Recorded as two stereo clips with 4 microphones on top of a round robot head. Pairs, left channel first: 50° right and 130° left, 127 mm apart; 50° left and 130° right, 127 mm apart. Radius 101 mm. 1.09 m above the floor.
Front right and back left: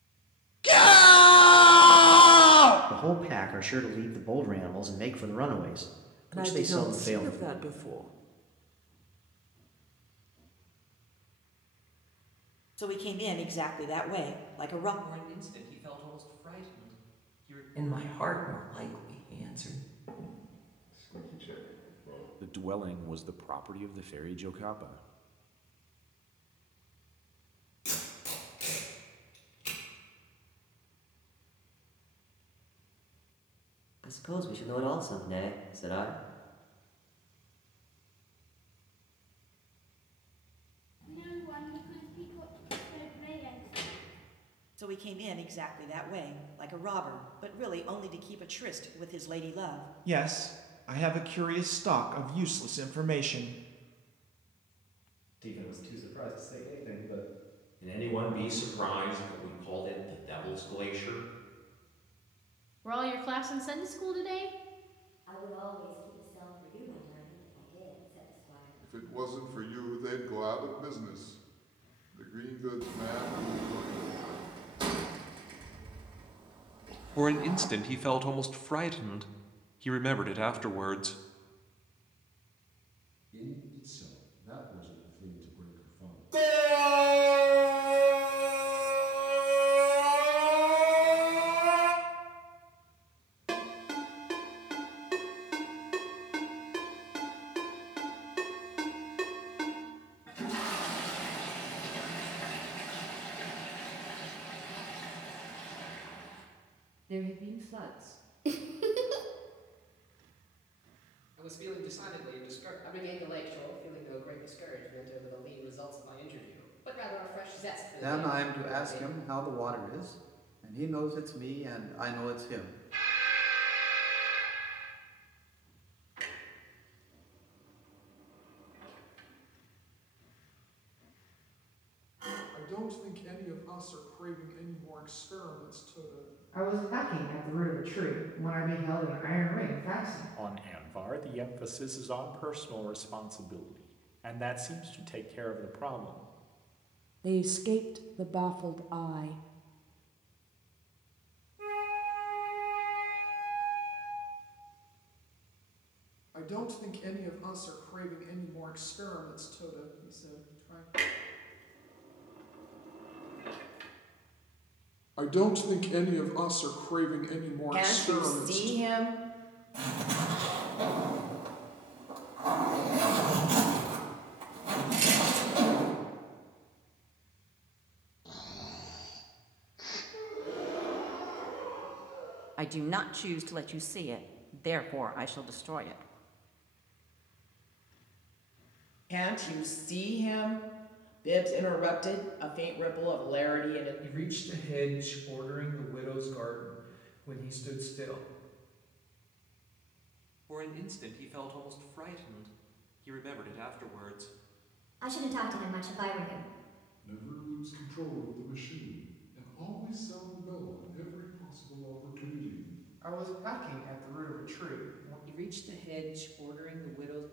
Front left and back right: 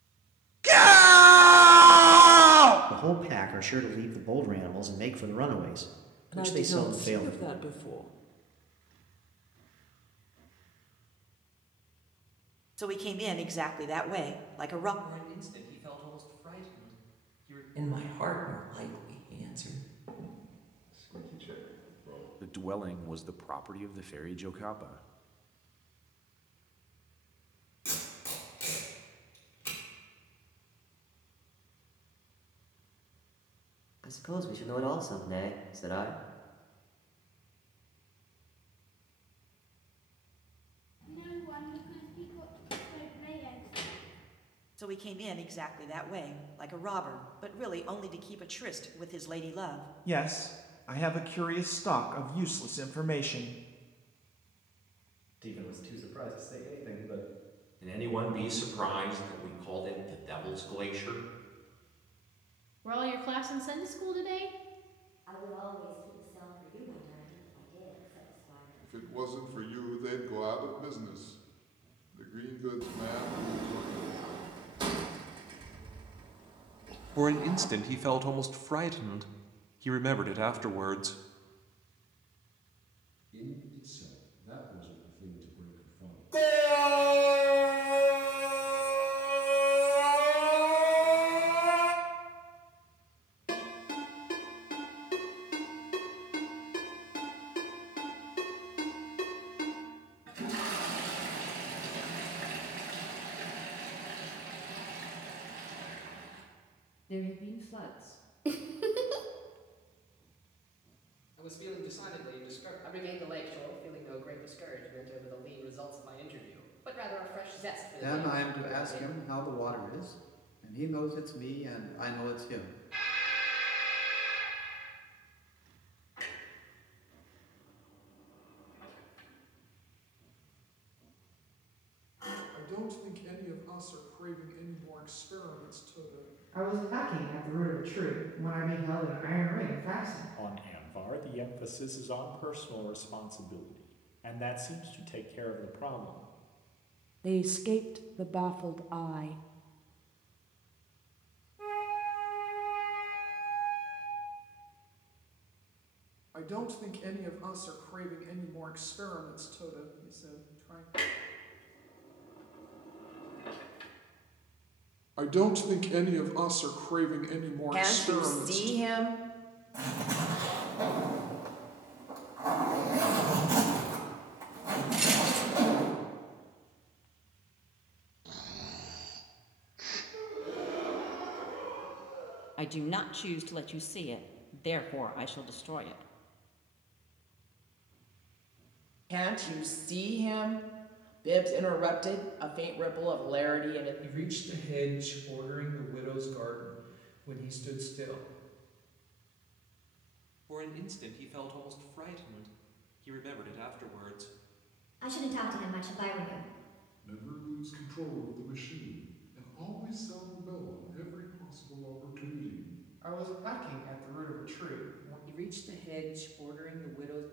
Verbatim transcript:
Go! The whole pack are sure to leave the bolder animals and make for the runaways, which they seldom fail to do. I did not think of that before. So we came in exactly that way, like a rock. For an instant, he felt almost frightened. You're in my heart, more likely, he answered. Sneaky chick. The dwelling was the property of the fairy Jocapa. I suppose we should know it all someday, said I. So we came in exactly that way, like a robber, but really only to keep a tryst with his lady love. Yes, I have a curious stock of useless information. Stephen was too surprised to say anything, but... Can anyone be surprised that we called it the Devil's Glacier? Were all your class in Sunday school today? I would always keep a cell for you one night if I did, said the squire. If it wasn't for you, they'd go out of business. The green goods man was going. For an instant, he felt almost frightened. He remembered it afterwards. In itself, that wasn't the thing to break her There had been floods. I was feeling decidedly discouraged. I remained the late show, feeling no great discouragement over the lean results of my interview, but rather a fresh zest. Then I am to ask him how the water is, and he knows it's me, and I know it's him. I don't think any of us are craving any more experiments today. I was hacking at the root of a tree when I beheld an iron ring fastened. On Anvar, the emphasis is on personal responsibility, and that seems to take care of the problem. They escaped the baffled eye. I don't think any of us are craving any more experiments, Toda, he said. Try. I don't think any of us are craving any more Can't experiments. Can't you see him? I do not choose to let you see it. Therefore, I shall destroy it. Can't you see him? Bibbs interrupted, a faint ripple of hilarity in it. He reached a hedge bordering the widow's garden when he stood still. For an instant, he felt almost frightened. He remembered it afterwards. I shouldn't talk to him much if I were you. Never lose control of the machine, and always sound the bell at every possible opportunity. I was hacking at the root of a tree. He reached a hedge bordering the widow's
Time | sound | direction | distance
0.6 | a scream | 65° right | 0.6 m
2.9 | a man speaking | 150° right | 0.7 m
6.3 | a woman speaking | 70° left | 0.9 m
12.8 | a man speaking | 40° right | 0.8 m
15.0 | a man speaking | 175° left | 2.5 m
17.8 | a woman speaking | 130° right | 1.7 m
20.1 | a squeak | 85° right | 1.2 m
22.4 | a man speaking | 140° left | 0.6 m
27.9 | tape being pulled | 20° right | 2.5 m
34.0 | a man speaking | 10° right | 0.9 m
41.0 | a child speaking | straight ahead | 0.8 m
44.8 | a man speaking | 140° left | 0.9 m
50.1 | a man speaking | 125° left | 0.5 m
55.4 | a man speaking | 50° right | 3.5 m
57.8 | a man speaking | 40° right | 3 m
62.9 | a woman speaking | 145° right | 0.9 m
65.3 | a woman speaking | 60° right | 4 m
68.8 | a man speaking | 170° right | 1.2 m
72.8 | a sliding door | straight behind | 1.1 m
77.2 | a man speaking | 125° right | 0.6 m
83.3 | a man speaking | 160° right | 4 m
86.3 | a shout | 125° left | 1.4 m
93.5 | a ringtone | 45° left | 1.9 m
100.3 | a toilet flushing | 120° right | 1.5 m
107.1 | a woman speaking | 95° left | 0.9 m
108.5 | a giggle | 155° left | 0.9 m
111.4 | a man speaking | 95° left | 4 m
112.8 | a man speaking | 50° right | 1.8 m
118.0 | a man speaking | 60° left | 1.0 m
122.9 | an alarm | 150° left | 4 m
126.2 | a clunk | 115° left | 4 m
132.5 | a woman speaking | 130° right | 2.0 m
136.5 | a man speaking | 95° right | 2.5 m
140.4 | a man speaking | 45° left | 0.9 m
147.2 | a woman speaking | 155° left | 0.6 m
151.6 | a flute | 135° left | 0.5 m
156.3 | a woman speaking | 55° right | 1.2 m
160.9 | a clunk | 100° left | 0.7 m
165.2 | a woman speaking | 90° right | 0.9 m
167.7 | a woman speaking | 145° left | 1.3 m
169.7 | a zipper | 170° left | 4.5 m
174.9 | a rattle | 145° left | 1.0 m
178.2 | snoring | 110° right | 0.5 m
180.1 | a gasp | 90° right | 4.5 m
182.6 | a woman speaking | 65° left | 0.5 m
189.1 | a woman speaking | 75° right | 1.0 m
194.0 | a man speaking | 125° right | 2 m
200.5 | a man speaking | 160° right | 1.1 m
205.0 | a woman speaking | 70° left | 2.5 m
207.0 | a man speaking | 35° right | 4 m
213.0 | a man speaking | 170° right | 2.5 m
215.3 | a man speaking | 160° left | 1.4 m